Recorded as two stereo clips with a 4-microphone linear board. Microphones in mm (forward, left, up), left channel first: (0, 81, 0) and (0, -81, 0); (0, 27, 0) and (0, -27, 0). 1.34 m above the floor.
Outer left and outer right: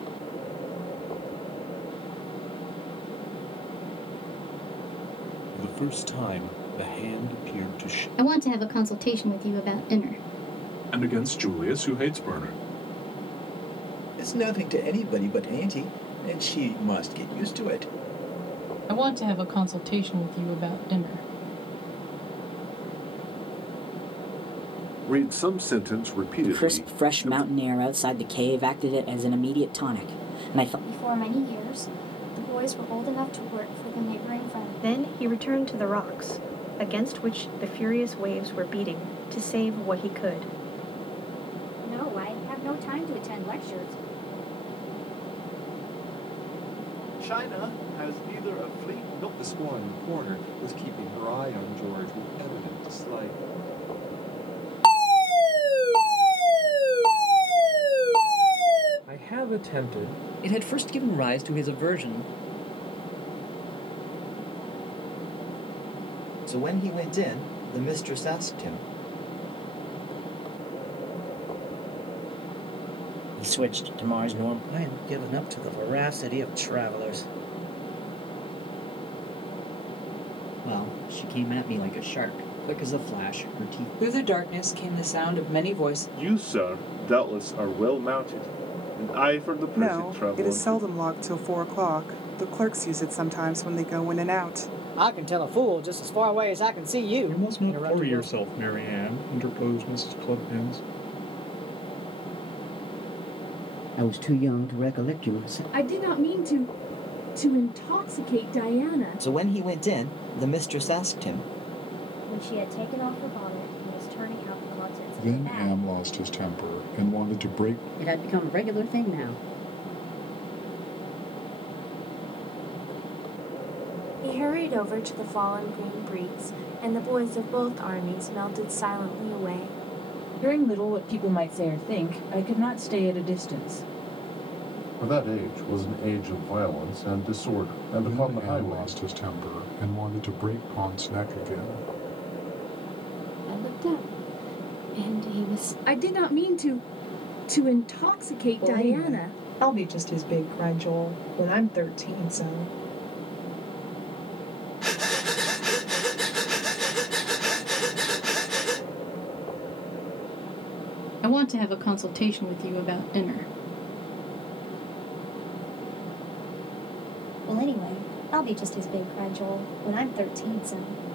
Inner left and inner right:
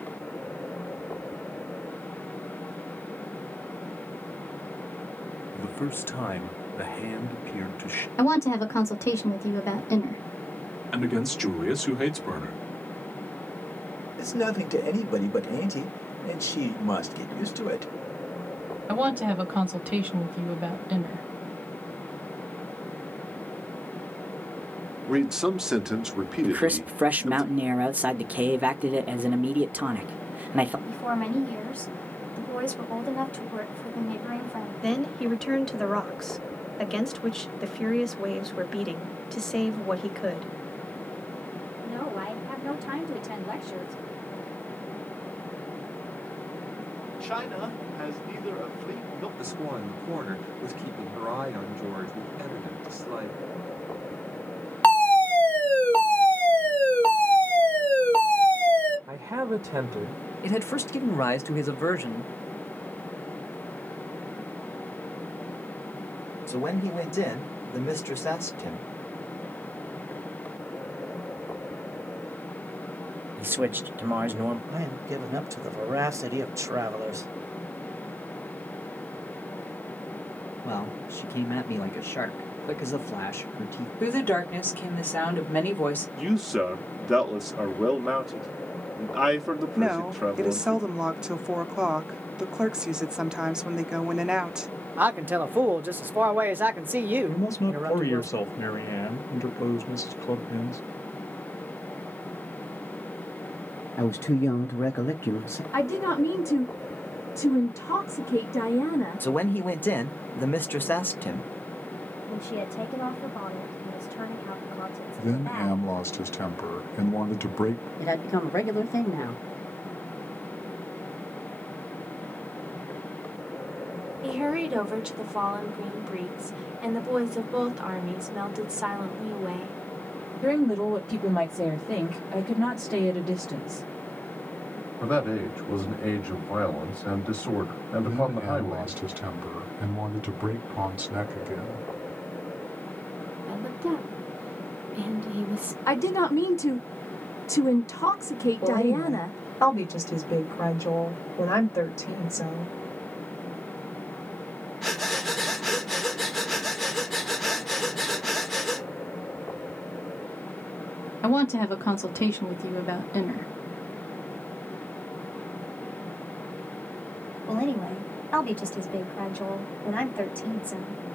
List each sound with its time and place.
5.5 s a man speaking: 40° left (ahead or behind), 0.5 m
8.2 s a woman speaking: 60° left (ahead or behind), 1.0 m
10.9 s a man speaking: 5° left (ahead or behind), 1.2 m
14.2 s a man speaking: 70° left (ahead or behind), 1.0 m
18.9 s a woman speaking: 30° right (ahead or behind), 1.0 m
25.1 s a man speaking: 10° right (ahead or behind), 0.5 m
26.4 s a man speaking: 30° right (ahead or behind), 0.5 m
30.9 s a woman speaking: 30° left (ahead or behind), 1.8 m
34.8 s a woman speaking: 5° left (ahead or behind), 0.8 m
41.8 s a woman speaking: 10° left (ahead or behind), 1.2 m
47.2 s a man speaking: 15° left (ahead or behind), 1.2 m
49.4 s a woman speaking: 35° right (ahead or behind), 1.2 m
54.8 s a fire alarm: 30° left (ahead or behind), 0.9 m
59.1 s a man speaking: 65° right (ahead or behind), 0.5 m
60.4 s a man speaking: 55° left (ahead or behind), 0.6 m
66.5 s a man speaking: 55° left (ahead or behind), 1.5 m
73.4 s a man speaking: 45° right (ahead or behind), 0.7 m
74.7 s a man speaking: 70° right (ahead or behind), 0.5 m
80.6 s a man speaking: 55° left (ahead or behind), 0.9 m
84.0 s a woman speaking: 40° left (ahead or behind), 1.6 m
86.2 s a man speaking: 10° right (ahead or behind), 0.5 m
89.8 s a woman speaking: 15° right (ahead or behind), 0.5 m
95.0 s a man speaking: 35° right (ahead or behind), 0.5 m
97.3 s a man speaking: 80° left, 0.6 m
104.0 s a man speaking: 55° left (ahead or behind), 0.6 m
105.7 s a woman speaking: 65° left (ahead or behind), 1.0 m
109.2 s a man speaking: 40° left (ahead or behind), 0.6 m
112.3 s a woman speaking: 45° left (ahead or behind), 0.9 m
115.2 s a man speaking: 55° left (ahead or behind), 0.6 m
118.0 s a woman speaking: 70° left (ahead or behind), 0.7 m
124.2 s a woman speaking: 15° right (ahead or behind), 0.9 m
130.4 s a woman speaking: 15° left (ahead or behind), 1.1 m
135.0 s a man speaking: 30° left (ahead or behind), 1.8 m
138.0 s a man speaking: 35° right (ahead or behind), 0.8 m
143.5 s a woman speaking: 30° right (ahead or behind), 1.4 m
145.9 s a woman speaking: 70° left (ahead or behind), 0.6 m
148.6 s a woman speaking: 80° left, 1.4 m
154.8 s breathing: centre (ahead or behind), 0.6 m
161.2 s a woman speaking: 55° left (ahead or behind), 1.1 m
167.5 s a woman speaking: 30° left (ahead or behind), 1.9 m